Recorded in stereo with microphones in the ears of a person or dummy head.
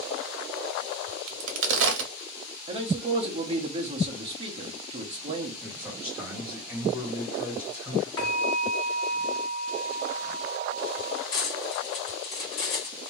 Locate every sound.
1.3 s a crack: 80° right, 0.9 m
2.7 s a man speaking: 30° right (ahead or behind), 1.1 m
5.6 s a man speaking: 10° right (ahead or behind), 2.5 m
8.2 s a bell: 25° left (ahead or behind), 1.7 m
11.3 s cutlery clinking: 25° left (ahead or behind), 1.3 m